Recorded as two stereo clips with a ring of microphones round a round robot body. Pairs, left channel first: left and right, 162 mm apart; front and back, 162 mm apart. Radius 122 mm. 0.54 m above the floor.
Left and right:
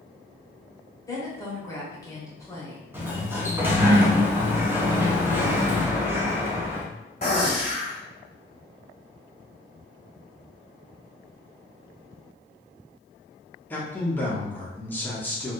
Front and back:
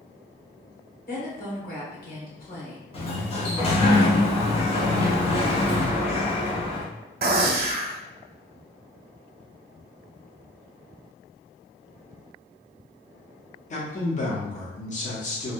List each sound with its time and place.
1.1 s a woman speaking: 20° left, 1.7 m
2.9 s a sliding door: 20° right, 0.9 m
7.2 s a gunshot: 150° left, 0.8 m
13.7 s a man speaking: 15° left, 1.1 m